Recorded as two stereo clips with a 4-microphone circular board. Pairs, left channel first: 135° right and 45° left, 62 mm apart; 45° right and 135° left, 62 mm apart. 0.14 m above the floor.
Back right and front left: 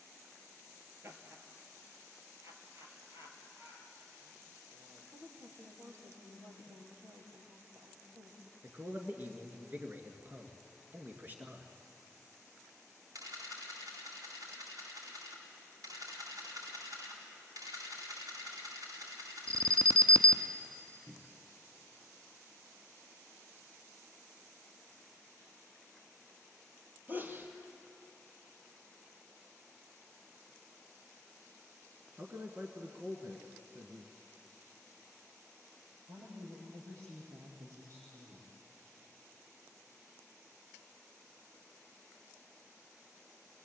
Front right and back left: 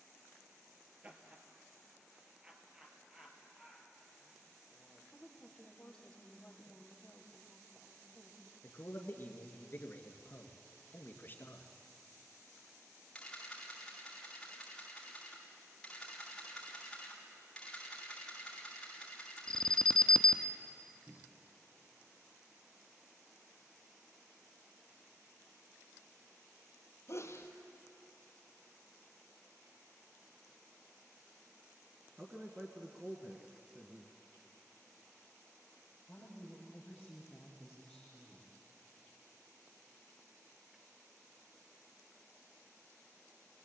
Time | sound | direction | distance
1.0 | laughter | 75° left | 2.5 m
5.1 | a woman speaking | 30° left | 4.5 m
8.6 | a man speaking | 5° right | 1.9 m
13.2 | a camera shutter | 35° left | 7.5 m
19.5 | an alarm | 95° right | 0.8 m
21.1 | a cupboard door | 95° left | 3 m
27.1 | a sneeze | 10° right | 3 m
32.2 | a man speaking | 75° left | 2.0 m
36.1 | a woman speaking | 40° left | 5.5 m